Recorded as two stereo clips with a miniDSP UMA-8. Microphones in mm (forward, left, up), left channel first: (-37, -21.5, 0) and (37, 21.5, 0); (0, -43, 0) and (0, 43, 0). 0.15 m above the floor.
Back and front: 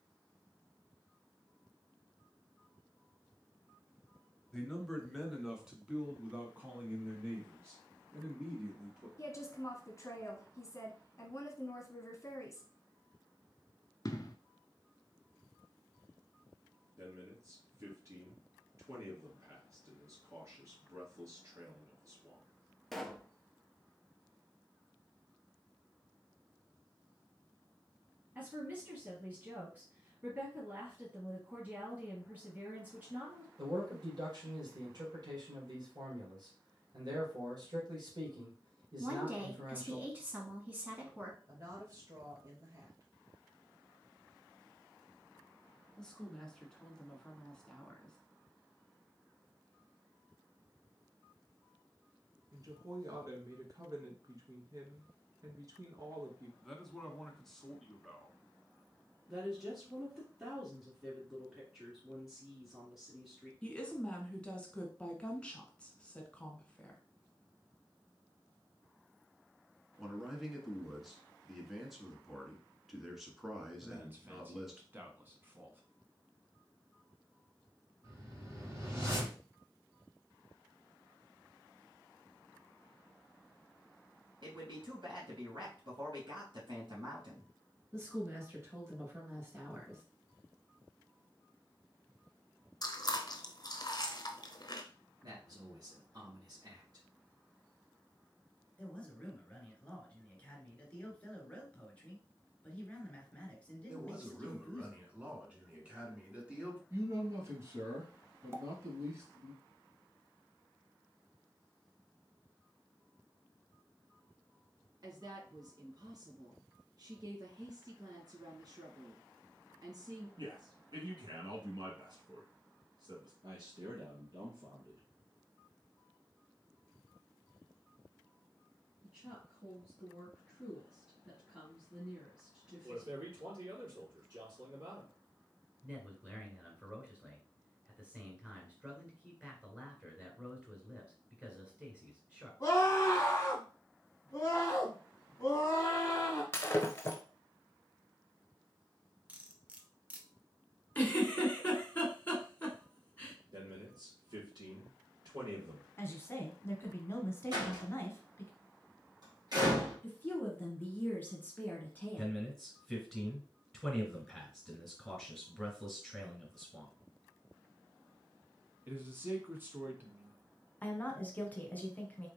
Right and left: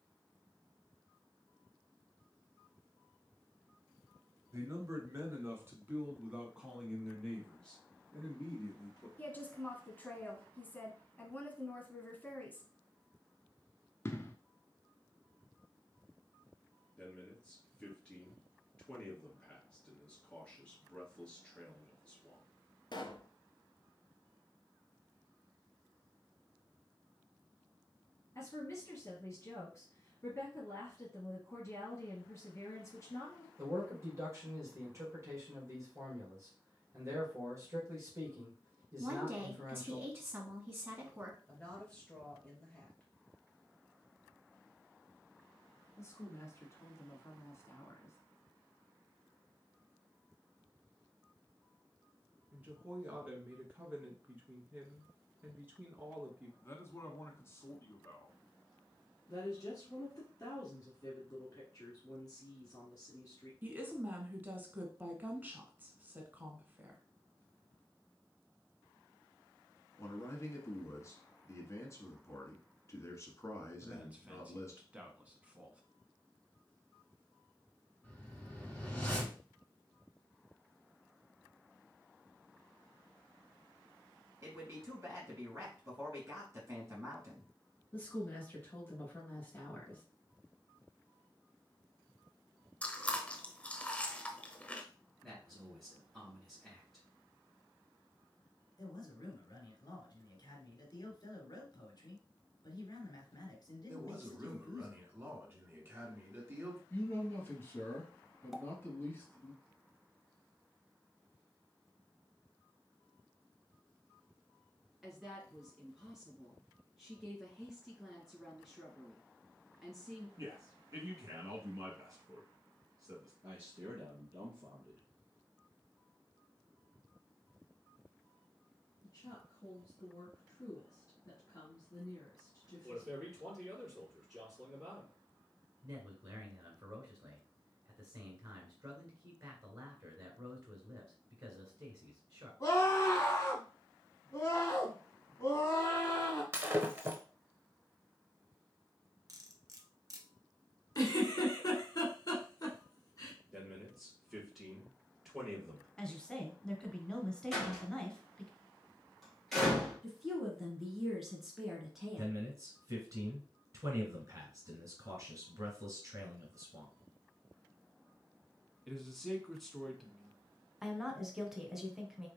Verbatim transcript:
They numbered men enough to build without calling in their neighbors, and immediately put... He had just come off the trail, he said, at one of the North River ferries. Ten minutes, fifteen, twenty of them passed in his cautious, breathless trailing of the swamp. As for Mister Sedley's jokes, Rebecca laughed at them with a cordiality and perseverance which not... The work of deduction is the interpretation of these formulas, and therefore, strictly speaking, is One not day, inferential. As he ate someone, he sat at work. A knot of straw in the hat. The schoolmaster told them of her last hours. And Jehoiada made a covenant between him and between all the people. That is what I want to consult you about. That is just one of the thousands of vivid little pictures one sees on the city street. He is a man who does good by gunshots, said Combeferre. On arriving at the woods, the advance of the party, to their surprise and not less doubtless at fault. It would be too bad to be wrecked before we got to Phantom Mountain. The schoolmaster told them of her last hours. That was always an ominous act. There was a rumor running at large in the academy that the old fellow wrote poetry, but he ran the mathematics and didn't... There was a rumor running at large in the academy that the old... You know nothing, sir, but not the least... As that was impossible, she gave a hasty glance around the shrubbery, and seeing... Yes, if you can, I'll do my best for you, said the... I stared at him, dumbfounded. Chuck holds the work truest that comes the nearest to... What if there be twenty other soldiers jostling about him? Ned was glaring at him ferociously, at the same time struggling to keep back the laughter that rose to his lips because of Stacy's sharp... Ah! Ah! Ah! Ten minutes, fifteen, twenty of them. As you say, there could be no mistake about the knife. To few of them the years had spared a tale. Ten minutes, fifteen, twenty of them passed in this cautious, breathless trailing of the swamp. It is a sacred story to me. I am not as guilty as you think me.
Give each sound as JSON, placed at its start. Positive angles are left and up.
{"t": 4.5, "sound": "a man speaking", "azimuth_deg": 125, "distance_m": 1.6}
{"t": 9.2, "sound": "a woman speaking", "azimuth_deg": -145, "distance_m": 1.2}
{"t": 14.1, "sound": "an explosion", "azimuth_deg": -135, "distance_m": 0.6}
{"t": 17.0, "sound": "a man speaking", "azimuth_deg": -15, "distance_m": 2.0}
{"t": 22.9, "sound": "a pop", "azimuth_deg": -60, "distance_m": 0.6}
{"t": 28.4, "sound": "a woman speaking", "azimuth_deg": -30, "distance_m": 2.5}
{"t": 33.6, "sound": "a man speaking", "azimuth_deg": 45, "distance_m": 2.5}
{"t": 39.0, "sound": "a woman speaking", "azimuth_deg": 75, "distance_m": 1.3}
{"t": 41.5, "sound": "a woman speaking", "azimuth_deg": -10, "distance_m": 3.0}
{"t": 46.0, "sound": "a woman speaking", "azimuth_deg": -75, "distance_m": 1.3}
{"t": 52.5, "sound": "a woman speaking", "azimuth_deg": 35, "distance_m": 1.7}
{"t": 56.6, "sound": "a man speaking", "azimuth_deg": -65, "distance_m": 1.2}
{"t": 59.3, "sound": "a woman speaking", "azimuth_deg": -40, "distance_m": 1.9}
{"t": 63.6, "sound": "a woman speaking", "azimuth_deg": 145, "distance_m": 1.2}
{"t": 70.0, "sound": "a man speaking", "azimuth_deg": -55, "distance_m": 1.3}
{"t": 73.8, "sound": "a man speaking", "azimuth_deg": 45, "distance_m": 1.1}
{"t": 78.0, "sound": "a whoosh", "azimuth_deg": -15, "distance_m": 3.0}
{"t": 84.4, "sound": "a man speaking", "azimuth_deg": 40, "distance_m": 3.0}
{"t": 87.9, "sound": "a woman speaking", "azimuth_deg": -20, "distance_m": 3.0}
{"t": 92.8, "sound": "chewing", "azimuth_deg": -160, "distance_m": 0.8}
{"t": 95.2, "sound": "a man speaking", "azimuth_deg": 0, "distance_m": 3.0}
{"t": 98.8, "sound": "a man speaking", "azimuth_deg": -80, "distance_m": 1.8}
{"t": 103.9, "sound": "a man speaking", "azimuth_deg": 85, "distance_m": 1.7}
{"t": 106.9, "sound": "a man speaking", "azimuth_deg": -20, "distance_m": 3.0}
{"t": 108.5, "sound": "a pop", "azimuth_deg": 15, "distance_m": 0.6}
{"t": 115.0, "sound": "a woman speaking", "azimuth_deg": 5, "distance_m": 2.5}
{"t": 120.4, "sound": "a man speaking", "azimuth_deg": 45, "distance_m": 3.0}
{"t": 123.4, "sound": "a man speaking", "azimuth_deg": 25, "distance_m": 1.9}
{"t": 129.0, "sound": "a woman speaking", "azimuth_deg": -45, "distance_m": 2.0}
{"t": 132.8, "sound": "a man speaking", "azimuth_deg": 0, "distance_m": 3.0}
{"t": 135.8, "sound": "a man speaking", "azimuth_deg": 110, "distance_m": 1.9}
{"t": 142.6, "sound": "a scream", "azimuth_deg": -110, "distance_m": 1.8}
{"t": 146.5, "sound": "breaking glass", "azimuth_deg": 150, "distance_m": 0.8}
{"t": 149.3, "sound": "cutlery clinking", "azimuth_deg": 100, "distance_m": 0.9}
{"t": 150.9, "sound": "a giggle", "azimuth_deg": -90, "distance_m": 1.6}
{"t": 153.5, "sound": "a man speaking", "azimuth_deg": 5, "distance_m": 3.0}
{"t": 156.0, "sound": "a woman speaking", "azimuth_deg": -160, "distance_m": 1.1}
{"t": 157.5, "sound": "a door slam", "azimuth_deg": -5, "distance_m": 2.5}
{"t": 160.0, "sound": "a woman speaking", "azimuth_deg": 170, "distance_m": 1.7}
{"t": 162.2, "sound": "a man speaking", "azimuth_deg": 125, "distance_m": 2.0}
{"t": 168.9, "sound": "a man speaking", "azimuth_deg": 0, "distance_m": 1.3}
{"t": 170.8, "sound": "a woman speaking", "azimuth_deg": 170, "distance_m": 1.1}